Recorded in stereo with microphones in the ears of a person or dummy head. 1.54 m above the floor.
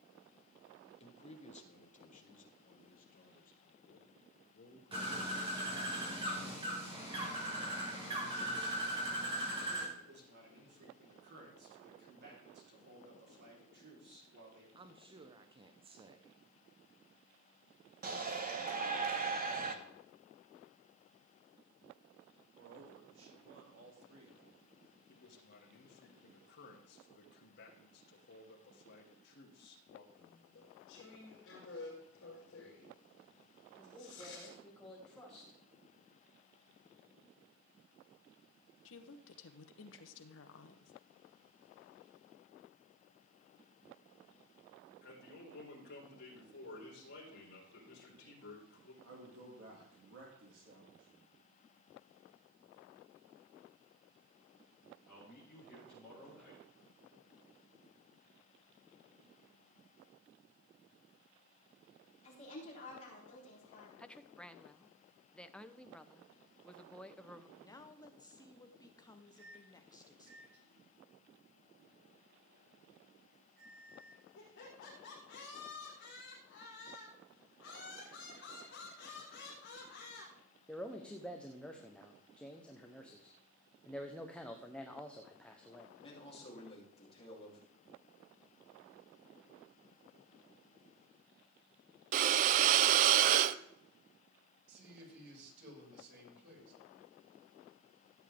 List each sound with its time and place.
1.0 s a man speaking: 30° left (ahead or behind), 0.8 m; by 5.9 s 45° left (ahead or behind), 3.5 m
4.9 s a bird: 25° right (ahead or behind), 3 m
10.0 s a man speaking: 60° right (ahead or behind), 4 m
14.8 s a woman speaking: 30° right (ahead or behind), 0.7 m
18.0 s a shout: 50° right (ahead or behind), 1.4 m
22.5 s a man speaking: 75° right (ahead or behind), 3 m
25.1 s a man speaking: 55° left (ahead or behind), 2 m
30.1 s chewing: 65° left (ahead or behind), 5 m
33.7 s a woman speaking: centre (ahead or behind), 6 m
38.9 s a woman speaking: 75° left (ahead or behind), 1.1 m
45.0 s a man speaking: 60° left (ahead or behind), 4.5 m
49.0 s a man speaking: 80° right, 2.5 m
55.1 s a man speaking: 5° left (ahead or behind), 5 m
62.2 s a woman speaking: 40° left (ahead or behind), 4 m
64.0 s a woman speaking: 5° left (ahead or behind), 0.7 m
67.6 s a woman speaking: 15° left (ahead or behind), 1.1 m
69.4 s a microwave: 65° right (ahead or behind), 8 m
74.3 s laughter: 60° left (ahead or behind), 4 m
80.7 s a man speaking: centre (ahead or behind), 0.9 m
86.0 s a man speaking: 25° left (ahead or behind), 3 m
92.1 s breathing: 45° right (ahead or behind), 0.5 m
94.7 s a man speaking: 60° right (ahead or behind), 5.5 m